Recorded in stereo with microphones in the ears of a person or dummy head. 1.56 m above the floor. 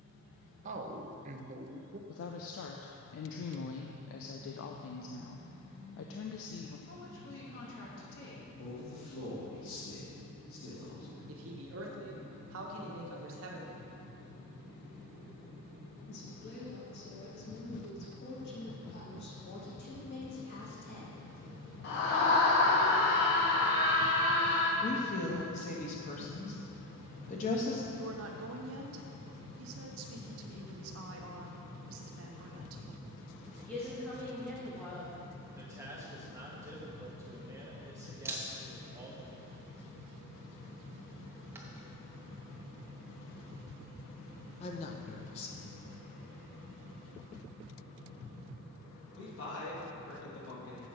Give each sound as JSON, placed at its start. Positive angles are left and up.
{"t": 0.7, "sound": "a man speaking", "side_deg": -45, "distance_m": 0.8}
{"t": 2.1, "sound": "a woman speaking", "side_deg": 65, "distance_m": 0.6}
{"t": 6.9, "sound": "a woman speaking", "side_deg": 80, "distance_m": 2.5}
{"t": 8.6, "sound": "a man speaking", "side_deg": 75, "distance_m": 2.5}
{"t": 11.3, "sound": "a man speaking", "side_deg": -75, "distance_m": 1.3}
{"t": 16.1, "sound": "a woman speaking", "side_deg": 55, "distance_m": 2.0}
{"t": 19.4, "sound": "a woman speaking", "side_deg": 50, "distance_m": 2.0}
{"t": 21.8, "sound": "a scream", "side_deg": 55, "distance_m": 1.4}
{"t": 24.8, "sound": "a woman speaking", "side_deg": 40, "distance_m": 1.5}
{"t": 27.9, "sound": "a woman speaking", "side_deg": -75, "distance_m": 0.9}
{"t": 33.6, "sound": "a woman speaking", "side_deg": 5, "distance_m": 2.0}
{"t": 35.6, "sound": "a man speaking", "side_deg": -15, "distance_m": 1.4}
{"t": 38.2, "sound": "a camera shutter", "side_deg": -15, "distance_m": 1.0}
{"t": 44.6, "sound": "a man speaking", "side_deg": 35, "distance_m": 0.9}
{"t": 49.1, "sound": "a man speaking", "side_deg": 70, "distance_m": 2.5}